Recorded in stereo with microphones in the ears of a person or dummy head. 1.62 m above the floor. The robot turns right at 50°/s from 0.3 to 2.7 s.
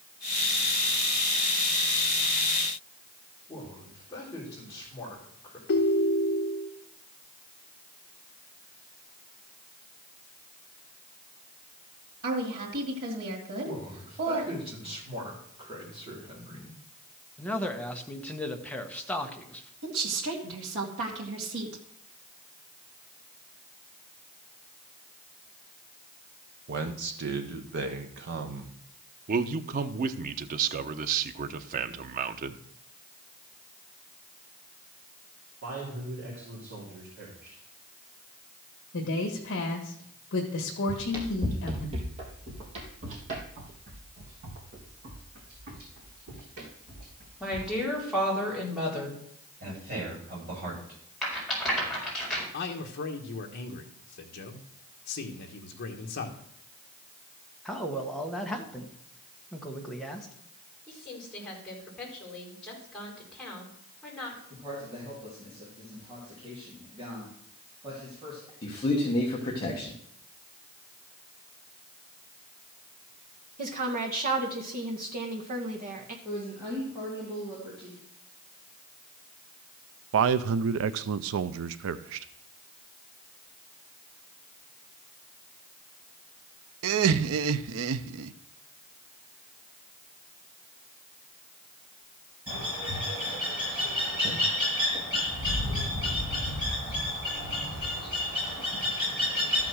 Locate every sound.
3.5 s a man speaking: 15° left (ahead or behind), 3.5 m
5.7 s a ringtone: 55° left (ahead or behind), 1.3 m
12.2 s a woman speaking: 55° right (ahead or behind), 2 m
13.6 s a man speaking: 25° right (ahead or behind), 4.5 m
17.4 s a man speaking: 10° left (ahead or behind), 1.1 m
19.8 s a woman speaking: 75° right (ahead or behind), 2.5 m
26.7 s a man speaking: 55° right (ahead or behind), 1.3 m
29.3 s a man speaking: 50° right (ahead or behind), 0.8 m
35.6 s a man speaking: 55° right (ahead or behind), 3 m
38.9 s a woman speaking: 65° left (ahead or behind), 1.7 m
40.9 s running footsteps: 10° right (ahead or behind), 1.9 m; by 47.7 s 55° right (ahead or behind), 5.5 m
47.4 s a woman speaking: centre (ahead or behind), 4.5 m
49.6 s a man speaking: 40° right (ahead or behind), 8.5 m
51.2 s a rattle: centre (ahead or behind), 4.5 m
52.5 s a man speaking: 55° left (ahead or behind), 1.6 m
57.6 s a man speaking: 5° left (ahead or behind), 1.6 m
60.9 s a woman speaking: centre (ahead or behind), 5 m
64.5 s a man speaking: 25° right (ahead or behind), 3.5 m
68.6 s a man speaking: 30° left (ahead or behind), 1.5 m
73.6 s a woman speaking: 40° right (ahead or behind), 1.9 m
76.2 s a woman speaking: 15° right (ahead or behind), 3 m
80.1 s a man speaking: 70° right (ahead or behind), 0.6 m
86.8 s laughter: 80° right, 0.7 m
92.5 s a bird: 20° right (ahead or behind), 8.5 m